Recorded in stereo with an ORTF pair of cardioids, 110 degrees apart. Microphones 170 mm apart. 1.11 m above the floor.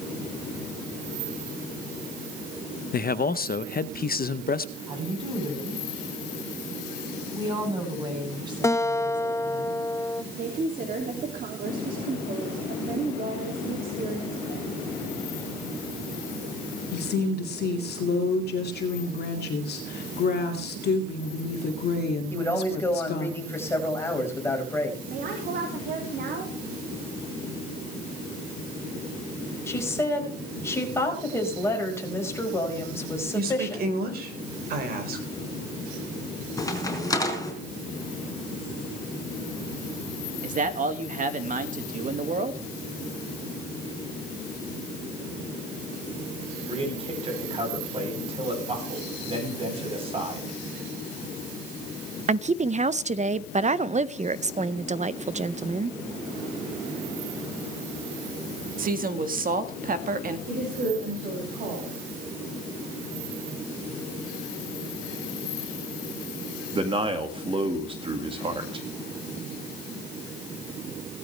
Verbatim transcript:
They have also headpieces and breastplates. How do you do, Lily? We all know the way in which they consider that the Congress was composed of many wise and experienced men. He seemed to see slow, gesturing branches, grass stooping beneath a gray and he would always go on sky. Reading for several hours without a break. May I pull out the hair now? She said she thought that his letter to Mister Williams was sufficient. You speak English? I asked. Is that all you have in mind to do in the world? Reed kicked at the cover plate until it buckled, then bent it aside. I'm keeping house today, but I don't live here, explained the delightful gentleman. Seasoned with salt, pepper, and... It is good until it's cold. The Nile flows through his heart.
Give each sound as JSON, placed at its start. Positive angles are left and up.
{"t": 2.9, "sound": "a man speaking", "azimuth_deg": 60, "distance_m": 0.8}
{"t": 4.9, "sound": "a woman speaking", "azimuth_deg": -25, "distance_m": 9.5}
{"t": 8.6, "sound": "a guitar", "azimuth_deg": 15, "distance_m": 0.6}
{"t": 10.3, "sound": "a woman speaking", "azimuth_deg": -55, "distance_m": 2.5}
{"t": 16.9, "sound": "a woman speaking", "azimuth_deg": 70, "distance_m": 2.0}
{"t": 22.3, "sound": "a man speaking", "azimuth_deg": 15, "distance_m": 5.0}
{"t": 25.1, "sound": "a woman speaking", "azimuth_deg": -65, "distance_m": 3.0}
{"t": 29.7, "sound": "a woman speaking", "azimuth_deg": 15, "distance_m": 5.0}
{"t": 33.4, "sound": "a woman speaking", "azimuth_deg": -60, "distance_m": 4.5}
{"t": 36.6, "sound": "a crack", "azimuth_deg": 20, "distance_m": 4.5}
{"t": 40.4, "sound": "a man speaking", "azimuth_deg": -50, "distance_m": 1.9}
{"t": 46.7, "sound": "a man speaking", "azimuth_deg": -35, "distance_m": 8.5}
{"t": 52.3, "sound": "a woman speaking", "azimuth_deg": -40, "distance_m": 0.6}
{"t": 58.8, "sound": "a woman speaking", "azimuth_deg": -55, "distance_m": 1.7}
{"t": 60.5, "sound": "a woman speaking", "azimuth_deg": -55, "distance_m": 6.5}
{"t": 66.7, "sound": "a man speaking", "azimuth_deg": -30, "distance_m": 1.9}